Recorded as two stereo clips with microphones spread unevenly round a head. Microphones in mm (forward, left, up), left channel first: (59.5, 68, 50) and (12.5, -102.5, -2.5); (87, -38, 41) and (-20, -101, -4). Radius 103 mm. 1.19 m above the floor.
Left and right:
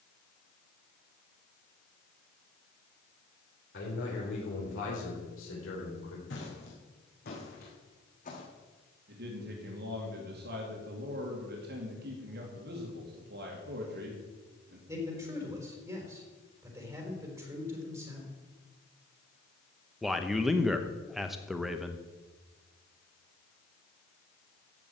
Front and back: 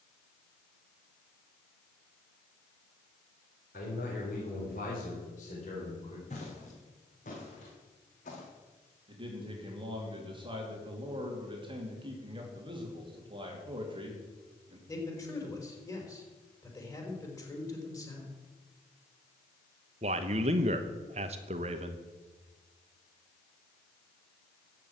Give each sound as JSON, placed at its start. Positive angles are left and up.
{"t": 3.7, "sound": "a man speaking", "azimuth_deg": 60, "distance_m": 4.0}
{"t": 6.3, "sound": "footsteps", "azimuth_deg": 75, "distance_m": 5.0}
{"t": 9.1, "sound": "a man speaking", "azimuth_deg": -110, "distance_m": 2.5}
{"t": 14.9, "sound": "a man speaking", "azimuth_deg": -35, "distance_m": 4.0}
{"t": 20.0, "sound": "a man speaking", "azimuth_deg": 170, "distance_m": 0.9}